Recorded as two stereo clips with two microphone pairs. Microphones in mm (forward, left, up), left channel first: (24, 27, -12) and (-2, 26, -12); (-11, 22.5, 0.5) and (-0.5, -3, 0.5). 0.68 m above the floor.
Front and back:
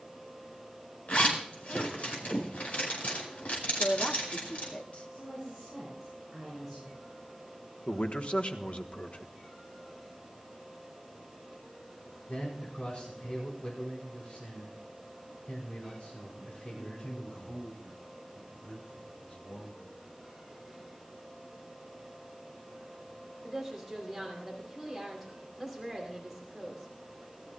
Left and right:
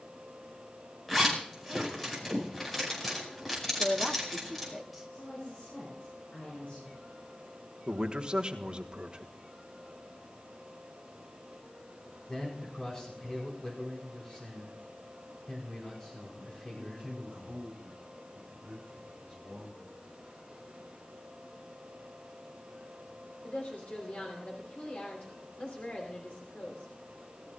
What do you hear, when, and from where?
1.1 s a zipper: 30° left, 5 m
3.8 s a woman speaking: 25° left, 1.3 m
5.1 s a woman speaking: 100° left, 7 m
7.9 s a man speaking: 20° right, 1.3 m
12.3 s a man speaking: 50° left, 5 m
16.8 s a man speaking: 55° left, 5.5 m
23.4 s a woman speaking: 90° left, 3 m